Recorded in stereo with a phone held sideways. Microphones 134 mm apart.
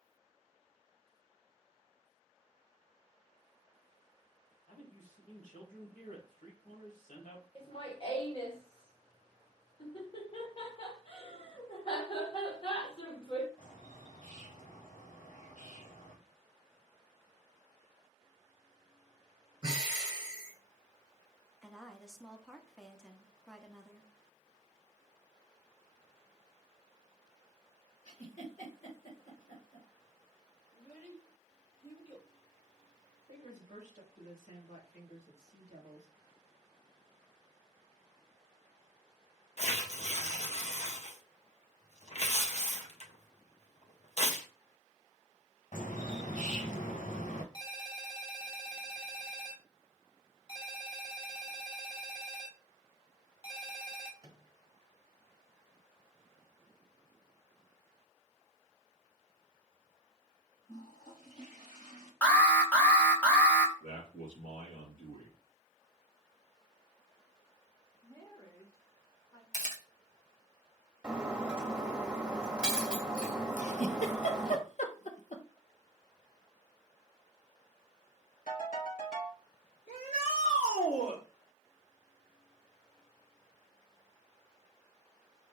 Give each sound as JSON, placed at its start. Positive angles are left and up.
{"t": 4.7, "sound": "a man speaking", "side_deg": 70, "distance_m": 2.0}
{"t": 7.5, "sound": "laughter", "side_deg": 40, "distance_m": 1.7}
{"t": 13.6, "sound": "a bird", "side_deg": 70, "distance_m": 1.8}
{"t": 19.6, "sound": "breathing", "side_deg": -30, "distance_m": 0.9}
{"t": 21.6, "sound": "a woman speaking", "side_deg": 5, "distance_m": 0.9}
{"t": 28.1, "sound": "a giggle", "side_deg": 75, "distance_m": 2.5}
{"t": 30.7, "sound": "a child speaking", "side_deg": 45, "distance_m": 2.0}
{"t": 33.3, "sound": "a woman speaking", "side_deg": 80, "distance_m": 4.0}
{"t": 39.6, "sound": "tearing paper", "side_deg": 60, "distance_m": 1.0}
{"t": 45.7, "sound": "a bird", "side_deg": 70, "distance_m": 0.9}
{"t": 47.5, "sound": "a ringtone", "side_deg": 35, "distance_m": 1.7}
{"t": 54.2, "sound": "a microwave", "side_deg": -35, "distance_m": 1.3}
{"t": 60.7, "sound": "a toilet flushing", "side_deg": 60, "distance_m": 3.0}
{"t": 62.2, "sound": "an alarm", "side_deg": 10, "distance_m": 1.2}
{"t": 63.8, "sound": "a man speaking", "side_deg": 75, "distance_m": 3.0}
{"t": 68.0, "sound": "a woman speaking", "side_deg": 30, "distance_m": 1.5}
{"t": 69.5, "sound": "a camera shutter", "side_deg": 70, "distance_m": 1.4}
{"t": 71.0, "sound": "breaking glass", "side_deg": -5, "distance_m": 1.3}
{"t": 73.6, "sound": "a giggle", "side_deg": 65, "distance_m": 0.7}
{"t": 78.5, "sound": "a ringtone", "side_deg": 80, "distance_m": 3.5}
{"t": 79.9, "sound": "a shout", "side_deg": 75, "distance_m": 2.5}